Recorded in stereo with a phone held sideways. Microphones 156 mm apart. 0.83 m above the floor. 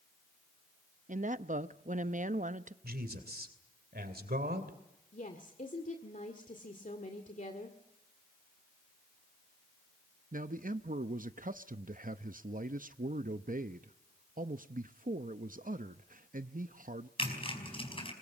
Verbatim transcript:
In that book, when a man wanted to... Jesus as God? Yes, isn't it nice to see so many together? Now the emperor was accustomed to have his lightest word obeyed, almost before it was uttered, and he hard...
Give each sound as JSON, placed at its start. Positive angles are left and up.
{"t": 1.1, "sound": "a woman speaking", "side_deg": -55, "distance_m": 0.7}
{"t": 2.8, "sound": "a man speaking", "side_deg": -80, "distance_m": 2.5}
{"t": 5.1, "sound": "a woman speaking", "side_deg": 55, "distance_m": 1.9}
{"t": 10.3, "sound": "a man speaking", "side_deg": -60, "distance_m": 0.6}
{"t": 17.2, "sound": "typing on a keyboard", "side_deg": 35, "distance_m": 5.0}